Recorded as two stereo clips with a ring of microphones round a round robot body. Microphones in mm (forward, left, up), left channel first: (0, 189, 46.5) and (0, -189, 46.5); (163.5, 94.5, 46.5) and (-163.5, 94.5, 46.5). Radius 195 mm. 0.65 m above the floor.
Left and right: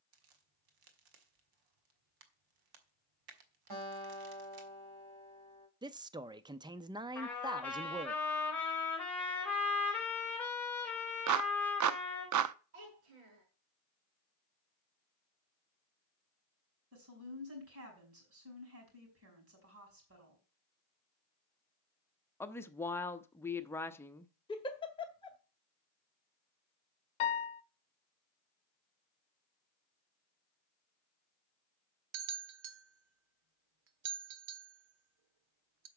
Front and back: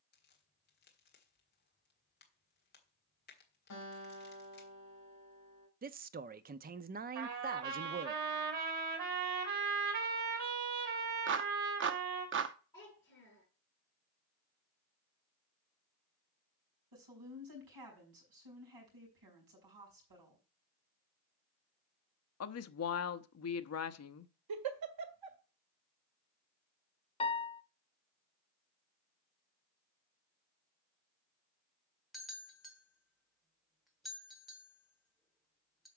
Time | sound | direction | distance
0.1 | a crack | 65° right | 1.5 m
3.7 | a guitar | 55° right | 5 m
5.8 | a man speaking | 155° right | 0.5 m
7.2 | a trumpet | 175° left | 3.5 m
11.3 | a clap | 130° right | 0.6 m
12.7 | a child speaking | 80° right | 5 m
16.9 | a woman speaking | 145° right | 5.5 m
22.4 | a woman speaking | 10° left | 0.9 m
24.5 | a giggle | 165° left | 1.7 m
27.2 | a piano | 75° left | 0.8 m
32.1 | a bell | 90° right | 1.2 m